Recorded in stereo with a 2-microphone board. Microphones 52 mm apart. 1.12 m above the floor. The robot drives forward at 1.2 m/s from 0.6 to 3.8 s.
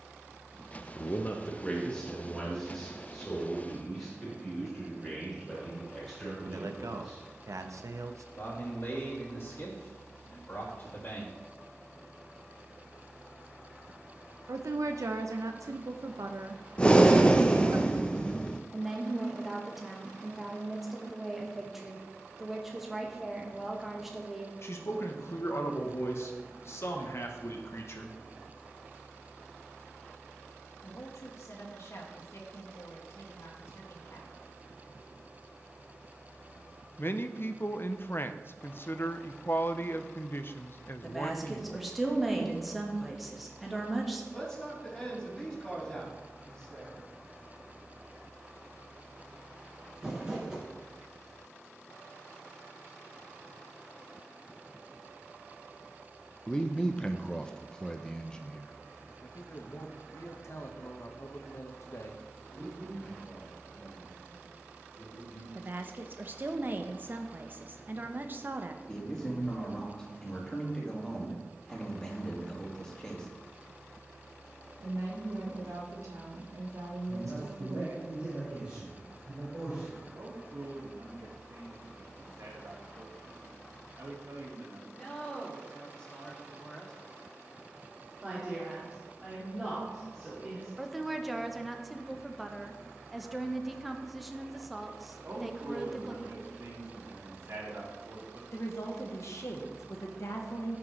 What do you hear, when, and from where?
1.0 s a man speaking: 65° left (ahead or behind), 0.5 m; by 7.2 s 10° left (ahead or behind), 3.5 m
6.4 s a man speaking: 85° right, 0.8 m
8.4 s a man speaking: 35° left (ahead or behind), 2.5 m
14.5 s a woman speaking: 80° right, 0.5 m
16.8 s breathing: 20° left (ahead or behind), 0.6 m
18.7 s a woman speaking: centre (ahead or behind), 1.5 m
24.6 s a man speaking: 55° left (ahead or behind), 1.3 m
30.8 s a woman speaking: 70° left (ahead or behind), 2.0 m
37.0 s a man speaking: 45° left (ahead or behind), 0.5 m
41.0 s a woman speaking: centre (ahead or behind), 1.5 m
44.3 s a man speaking: 10° left (ahead or behind), 3.5 m
50.0 s crumpling: 15° right (ahead or behind), 2.5 m
56.5 s a man speaking: 10° left (ahead or behind), 0.6 m
59.2 s a man speaking: 60° left (ahead or behind), 1.3 m
62.5 s a man speaking: 20° left (ahead or behind), 4.5 m
65.5 s a woman speaking: 35° right (ahead or behind), 0.8 m
68.9 s a man speaking: 15° left (ahead or behind), 1.9 m
74.8 s a woman speaking: 80° right, 1.7 m
77.1 s a man speaking: 20° right (ahead or behind), 5 m
80.0 s a man speaking: 75° right (ahead or behind), 1.7 m
84.9 s a man speaking: 15° left (ahead or behind), 2 m
88.2 s a woman speaking: 5° left (ahead or behind), 2.5 m
90.8 s a woman speaking: 5° right (ahead or behind), 0.9 m
95.1 s a man speaking: 60° right (ahead or behind), 3 m
98.5 s a woman speaking: 60° left (ahead or behind), 0.9 m